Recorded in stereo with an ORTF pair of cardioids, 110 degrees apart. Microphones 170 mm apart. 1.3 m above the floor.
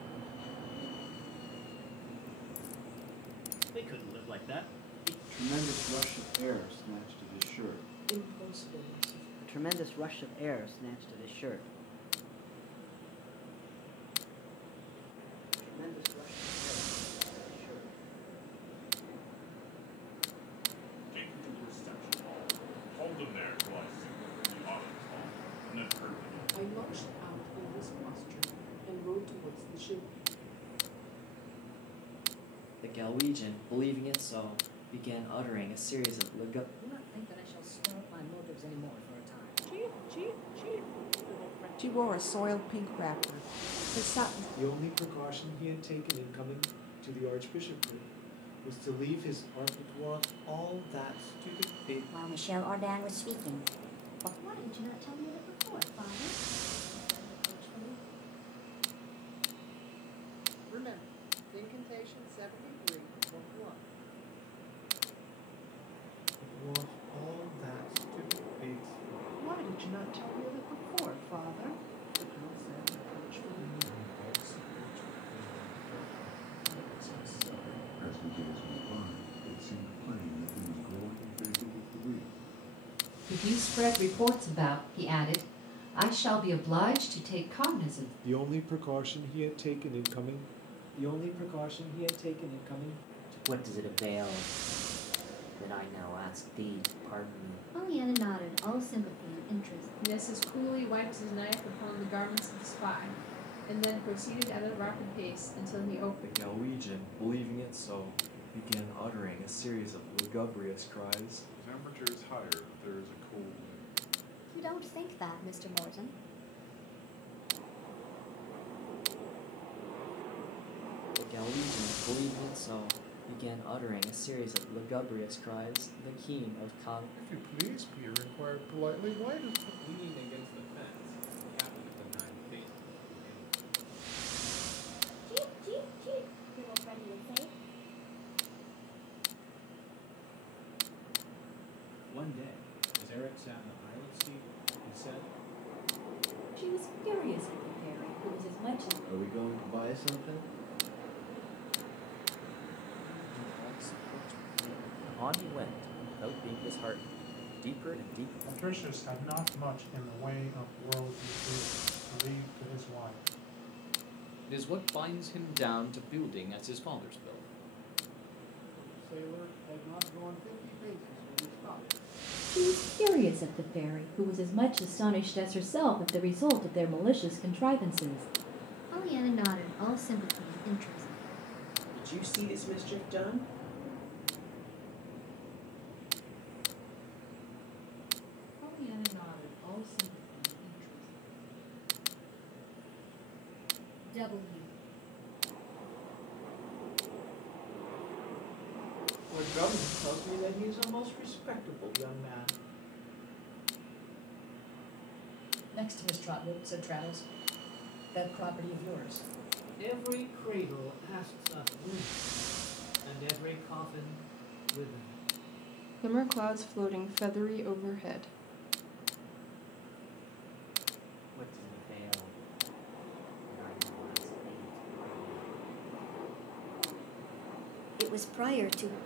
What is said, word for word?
They couldn't live like that. Tremendous rush of air snatched at his shirt. Impossible. A tremendous rush of air snatched at his shirt. Tremendous rush of air snatched at his shirt. Take them to the reception hall. Hold them there till I signal from the audience hall, and then hurry. I marched out in this posture and rode towards the ship. The Galwegian, believing it so, began uttering a series of leg- Do not think that I shall stir up my motives anymore for a time. Cheep, cheep, cheep. She wore a soiled pink wrapper. His satin. The only precaution he had taken in coming to the archbishopric was to leave his archivoire all that stupid paper. While Michel Ardan was speaking. Well, why didn't you not tell me that before, Father? Remember, incantation seventy-three, book one. Was all that stupid face. Why did you not tell me that before, Father? The girl said reproachfully. As the days went by, it seemed plain that he was growing in favor with the weak. If you spread reports about, he added, I shall be obliged to take cognizance. The only precaution he had taken in coming. The only precaution he had taken in coming. What does it avail that I now ask thee to pardon me? Pollyanna nodded, all sympathy and interest. Nessus coolly wiped his knife upon the garments of the spy, and then proceeded at a rapid pace until he opened. The Galwegian, believing it so, began uttering a series of lugubrious cries. The temperature is higher, but there is a cold wind. You don't think that, Mister Morton. The Galwegian, believing it so, began uttering a series of lugubrious cries. The King of Con... If you please, Peter inquired politely, why does the leaning against the fence happen at the nine paces? Cheep, cheep, cheep, your old friend would say. One day, as Eric sat in the pilot seat, he said... She was furious at the Harry. It was as much as... Are we going to buy something? On he went, without being disheartened, deeper and deeper. Patricius had not much in the way of worldly goods to leave to his wife. It is what binds him down to building as his father's built. The sailor had not gone fifty paces when he stopped. She was furious at the fairy, who was as much astonished as herself at the result of their malicious contrivances. Pollyanna nodded, all sympathy and interest. Did you see this mischief done? W. Lord Governor tells me that he is a most respectable young man. Next to Miss Trotwood, said Traddles. That property of yours. Every cradle asks us women, and every coffin women. Summer clouds floating feathery overhead. What does it avail? It was prior to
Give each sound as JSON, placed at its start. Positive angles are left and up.
{"t": 3.7, "sound": "a man speaking", "azimuth_deg": -5, "distance_m": 1.4}
{"t": 5.2, "sound": "a man speaking", "azimuth_deg": -40, "distance_m": 1.6}
{"t": 8.1, "sound": "a woman speaking", "azimuth_deg": -25, "distance_m": 3.5}
{"t": 9.4, "sound": "a man speaking", "azimuth_deg": 10, "distance_m": 0.7}
{"t": 15.5, "sound": "a man speaking", "azimuth_deg": -10, "distance_m": 2.5}
{"t": 21.1, "sound": "a man speaking", "azimuth_deg": 40, "distance_m": 1.7}
{"t": 26.5, "sound": "a woman speaking", "azimuth_deg": 0, "distance_m": 3.5}
{"t": 32.8, "sound": "a man speaking", "azimuth_deg": 55, "distance_m": 1.2}
{"t": 36.7, "sound": "a man speaking", "azimuth_deg": 5, "distance_m": 1.7}
{"t": 39.7, "sound": "a woman speaking", "azimuth_deg": -5, "distance_m": 0.5}
{"t": 41.8, "sound": "a woman speaking", "azimuth_deg": 30, "distance_m": 0.5}
{"t": 44.5, "sound": "a man speaking", "azimuth_deg": 70, "distance_m": 1.3}
{"t": 49.8, "sound": "a man speaking", "azimuth_deg": 40, "distance_m": 1.1}
{"t": 52.1, "sound": "a woman speaking", "azimuth_deg": -5, "distance_m": 1.1}
{"t": 54.4, "sound": "a woman speaking", "azimuth_deg": 10, "distance_m": 2.0}
{"t": 60.7, "sound": "a woman speaking", "azimuth_deg": -30, "distance_m": 0.9}
{"t": 66.4, "sound": "a man speaking", "azimuth_deg": 5, "distance_m": 3.5}
{"t": 69.4, "sound": "a woman speaking", "azimuth_deg": -10, "distance_m": 1.1}
{"t": 73.6, "sound": "a man speaking", "azimuth_deg": 10, "distance_m": 2.5}
{"t": 78.0, "sound": "a man speaking", "azimuth_deg": -20, "distance_m": 2.0}
{"t": 83.3, "sound": "a woman speaking", "azimuth_deg": 15, "distance_m": 2.5}
{"t": 88.2, "sound": "a man speaking", "azimuth_deg": -40, "distance_m": 0.8}
{"t": 91.0, "sound": "a man speaking", "azimuth_deg": 5, "distance_m": 2.5}
{"t": 93.5, "sound": "a man speaking", "azimuth_deg": -25, "distance_m": 1.0}
{"t": 97.7, "sound": "a woman speaking", "azimuth_deg": 5, "distance_m": 2.0}
{"t": 100.0, "sound": "a woman speaking", "azimuth_deg": 55, "distance_m": 1.0}
{"t": 106.2, "sound": "a man speaking", "azimuth_deg": 15, "distance_m": 1.2}
{"t": 111.6, "sound": "a man speaking", "azimuth_deg": 65, "distance_m": 1.2}
{"t": 114.5, "sound": "a woman speaking", "azimuth_deg": 20, "distance_m": 0.8}
{"t": 121.2, "sound": "a man speaking", "azimuth_deg": 25, "distance_m": 0.8}
{"t": 127.2, "sound": "a man speaking", "azimuth_deg": -60, "distance_m": 0.8}
{"t": 129.8, "sound": "a man speaking", "azimuth_deg": -15, "distance_m": 2.0}
{"t": 135.3, "sound": "a woman speaking", "azimuth_deg": -15, "distance_m": 0.8}
{"t": 142.1, "sound": "a man speaking", "azimuth_deg": 15, "distance_m": 1.8}
{"t": 146.6, "sound": "a woman speaking", "azimuth_deg": -10, "distance_m": 2.5}
{"t": 149.0, "sound": "a man speaking", "azimuth_deg": -40, "distance_m": 1.8}
{"t": 153.0, "sound": "a man speaking", "azimuth_deg": 55, "distance_m": 0.8}
{"t": 155.1, "sound": "a man speaking", "azimuth_deg": -15, "distance_m": 0.5}
{"t": 158.5, "sound": "a man speaking", "azimuth_deg": -10, "distance_m": 3.0}
{"t": 164.5, "sound": "a man speaking", "azimuth_deg": 70, "distance_m": 0.7}
{"t": 168.8, "sound": "a man speaking", "azimuth_deg": -15, "distance_m": 2.0}
{"t": 172.5, "sound": "a woman speaking", "azimuth_deg": -10, "distance_m": 0.8}
{"t": 178.9, "sound": "a woman speaking", "azimuth_deg": 65, "distance_m": 1.0}
{"t": 181.9, "sound": "a woman speaking", "azimuth_deg": -15, "distance_m": 3.0}
{"t": 188.6, "sound": "a woman speaking", "azimuth_deg": 30, "distance_m": 1.4}
{"t": 194.1, "sound": "a woman speaking", "azimuth_deg": -50, "distance_m": 1.2}
{"t": 199.3, "sound": "a woman speaking", "azimuth_deg": -5, "distance_m": 3.0}
{"t": 205.7, "sound": "a man speaking", "azimuth_deg": 15, "distance_m": 2.5}
{"t": 209.8, "sound": "a man speaking", "azimuth_deg": 30, "distance_m": 1.6}
{"t": 216.0, "sound": "a woman speaking", "azimuth_deg": -5, "distance_m": 0.7}
{"t": 221.3, "sound": "a man speaking", "azimuth_deg": -10, "distance_m": 1.5}
{"t": 228.0, "sound": "a woman speaking", "azimuth_deg": -40, "distance_m": 0.7}